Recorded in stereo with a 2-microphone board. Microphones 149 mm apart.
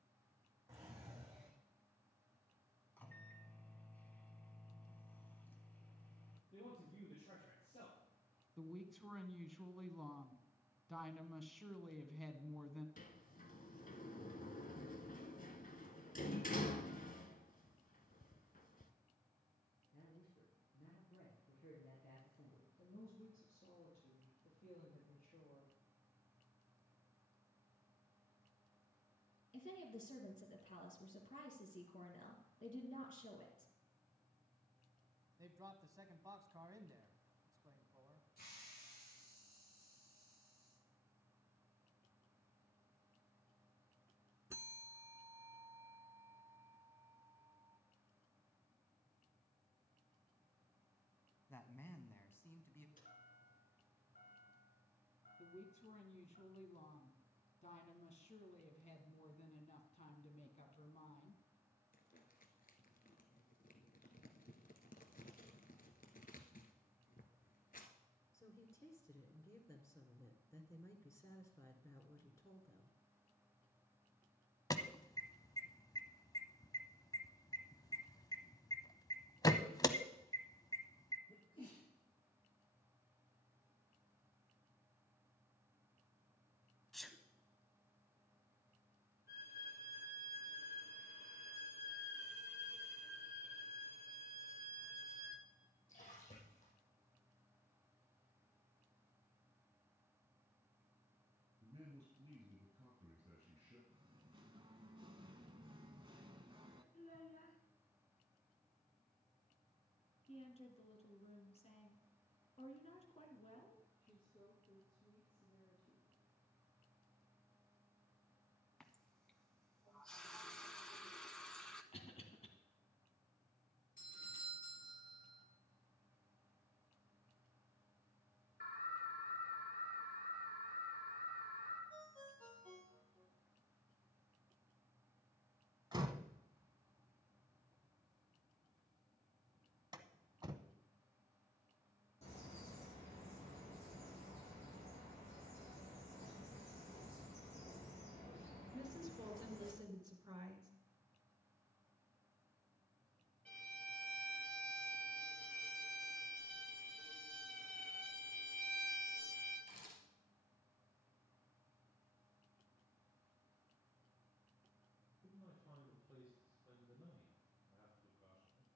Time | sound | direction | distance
0.7 | a drawer | 20° right (ahead or behind) | 3.5 m
3.0 | a microwave | 10° left (ahead or behind) | 1.1 m
6.5 | a man speaking | 40° left (ahead or behind) | 5 m
8.6 | a woman speaking | centre (ahead or behind) | 1.3 m
13.0 | a sliding door | 60° left (ahead or behind) | 0.9 m
19.9 | a man speaking | 70° left (ahead or behind) | 4.5 m
22.8 | a woman speaking | 75° left (ahead or behind) | 4.5 m
29.5 | a woman speaking | 50° left (ahead or behind) | 2.5 m
35.4 | a man speaking | 20° right (ahead or behind) | 1.0 m
38.4 | a hiss | 80° left | 8 m
44.5 | a bell | 15° right (ahead or behind) | 0.5 m
51.5 | a man speaking | 15° left (ahead or behind) | 1.2 m
53.0 | a chime | 60° left (ahead or behind) | 2 m
55.4 | a woman speaking | 45° left (ahead or behind) | 1.9 m
61.9 | crumpling | 65° left (ahead or behind) | 1.3 m
68.3 | a woman speaking | 20° left (ahead or behind) | 2 m
74.7 | an alarm | 25° left (ahead or behind) | 0.7 m
81.3 | a sneeze | 35° left (ahead or behind) | 4 m
86.9 | a sneeze | centre (ahead or behind) | 1.0 m
89.3 | a violin | 80° left | 4 m
95.9 | a splash | 50° left (ahead or behind) | 4.5 m
101.6 | a man speaking | 25° right (ahead or behind) | 3 m
103.9 | singing | 30° right (ahead or behind) | 1.0 m
106.9 | a child speaking | 55° left (ahead or behind) | 1.7 m
110.3 | a woman speaking | 40° left (ahead or behind) | 2.5 m
114.0 | a woman speaking | 35° left (ahead or behind) | 3 m
118.8 | a running tap | 5° left (ahead or behind) | 1.0 m
121.9 | a cough | 40° left (ahead or behind) | 2 m
124.0 | a doorbell | 60° left (ahead or behind) | 4.5 m
128.6 | an alarm | 65° left (ahead or behind) | 5 m
131.9 | a ringtone | 10° left (ahead or behind) | 3 m
135.9 | a door slam | 25° right (ahead or behind) | 0.8 m
142.2 | a bird | 45° left (ahead or behind) | 8 m
148.7 | a woman speaking | 25° right (ahead or behind) | 2.5 m
153.4 | a violin | 10° left (ahead or behind) | 4.5 m
159.7 | a camera shutter | 60° left (ahead or behind) | 3 m
165.2 | a man speaking | 20° left (ahead or behind) | 4.5 m